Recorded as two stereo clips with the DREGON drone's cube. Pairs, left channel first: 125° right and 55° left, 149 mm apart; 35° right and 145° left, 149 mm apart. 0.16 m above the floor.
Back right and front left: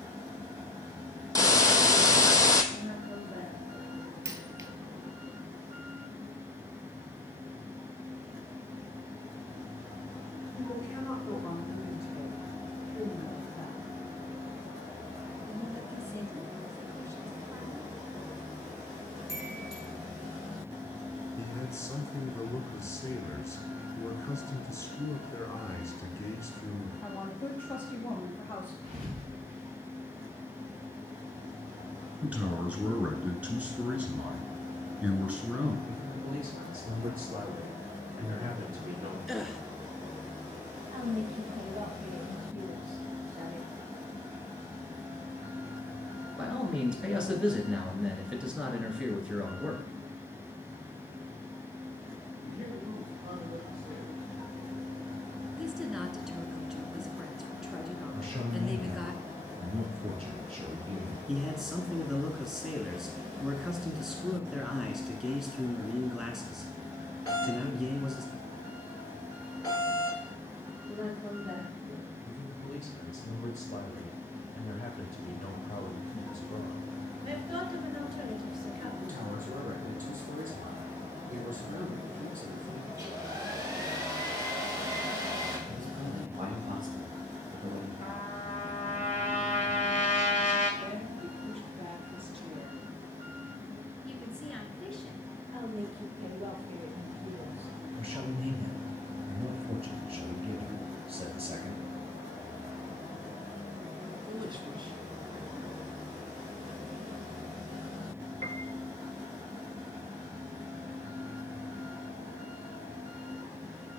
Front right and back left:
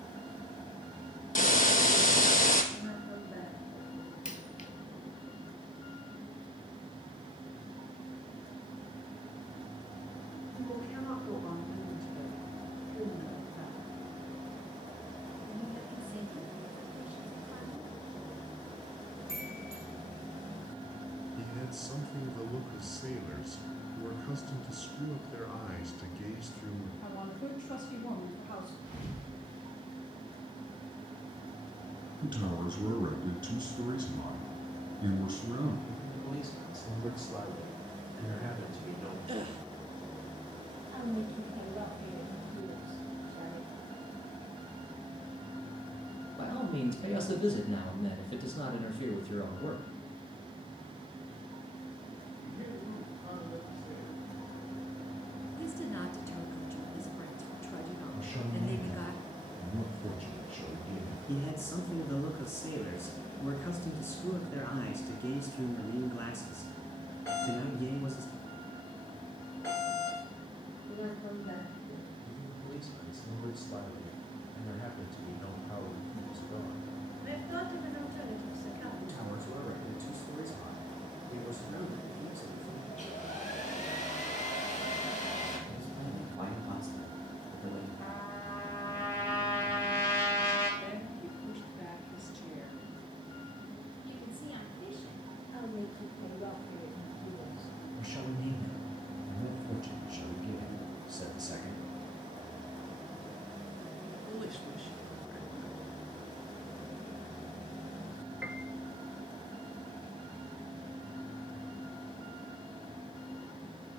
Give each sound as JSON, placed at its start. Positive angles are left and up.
{"t": 1.4, "sound": "a hiss", "azimuth_deg": -55, "distance_m": 0.7}
{"t": 2.7, "sound": "a woman speaking", "azimuth_deg": 50, "distance_m": 1.9}
{"t": 4.2, "sound": "a dropped coin", "azimuth_deg": -10, "distance_m": 0.6}
{"t": 10.6, "sound": "a woman speaking", "azimuth_deg": -115, "distance_m": 1.5}
{"t": 15.5, "sound": "a woman speaking", "azimuth_deg": 85, "distance_m": 1.1}
{"t": 19.3, "sound": "a chime", "azimuth_deg": -35, "distance_m": 3.0}
{"t": 21.4, "sound": "a man speaking", "azimuth_deg": -130, "distance_m": 1.0}
{"t": 27.0, "sound": "a woman speaking", "azimuth_deg": -50, "distance_m": 2.5}
{"t": 28.8, "sound": "a thud", "azimuth_deg": 75, "distance_m": 4.5}
{"t": 32.2, "sound": "a man speaking", "azimuth_deg": 125, "distance_m": 1.8}
{"t": 35.9, "sound": "a man speaking", "azimuth_deg": 65, "distance_m": 4.5}
{"t": 39.3, "sound": "a gasp", "azimuth_deg": 145, "distance_m": 0.5}
{"t": 40.9, "sound": "a woman speaking", "azimuth_deg": 90, "distance_m": 3.0}
{"t": 46.4, "sound": "a man speaking", "azimuth_deg": -25, "distance_m": 1.5}
{"t": 52.4, "sound": "a man speaking", "azimuth_deg": 80, "distance_m": 4.0}
{"t": 55.6, "sound": "a woman speaking", "azimuth_deg": -25, "distance_m": 1.0}
{"t": 58.1, "sound": "a man speaking", "azimuth_deg": 95, "distance_m": 3.0}
{"t": 61.3, "sound": "a man speaking", "azimuth_deg": -25, "distance_m": 1.1}
{"t": 67.2, "sound": "a doorbell", "azimuth_deg": -90, "distance_m": 2.0}
{"t": 70.9, "sound": "a woman speaking", "azimuth_deg": -30, "distance_m": 2.5}
{"t": 72.2, "sound": "a man speaking", "azimuth_deg": -90, "distance_m": 3.0}
{"t": 77.2, "sound": "a woman speaking", "azimuth_deg": 90, "distance_m": 1.8}
{"t": 79.0, "sound": "a man speaking", "azimuth_deg": 70, "distance_m": 3.5}
{"t": 82.9, "sound": "a hair dryer", "azimuth_deg": -10, "distance_m": 2.0}
{"t": 85.7, "sound": "a man speaking", "azimuth_deg": 80, "distance_m": 4.0}
{"t": 88.0, "sound": "a trumpet", "azimuth_deg": -100, "distance_m": 1.8}
{"t": 90.8, "sound": "a woman speaking", "azimuth_deg": 55, "distance_m": 1.8}
{"t": 94.0, "sound": "a woman speaking", "azimuth_deg": -45, "distance_m": 1.8}
{"t": 95.5, "sound": "a woman speaking", "azimuth_deg": 25, "distance_m": 1.9}
{"t": 98.0, "sound": "a man speaking", "azimuth_deg": 90, "distance_m": 2.0}
{"t": 104.3, "sound": "a woman speaking", "azimuth_deg": 60, "distance_m": 1.2}
{"t": 108.4, "sound": "a piano", "azimuth_deg": 70, "distance_m": 0.6}